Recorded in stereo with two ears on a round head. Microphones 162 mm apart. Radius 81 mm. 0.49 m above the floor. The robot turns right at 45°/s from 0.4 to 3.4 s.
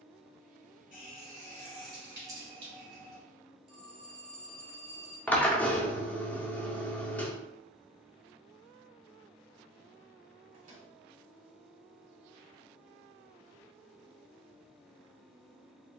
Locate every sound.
0.9 s a running tap: 135° left, 1.9 m; by 3.2 s 125° right, 1.9 m
3.7 s a phone ringing: 30° right (ahead or behind), 1.4 m
5.3 s a drill: 10° left (ahead or behind), 0.6 m
10.5 s a microwave: 45° right (ahead or behind), 1.8 m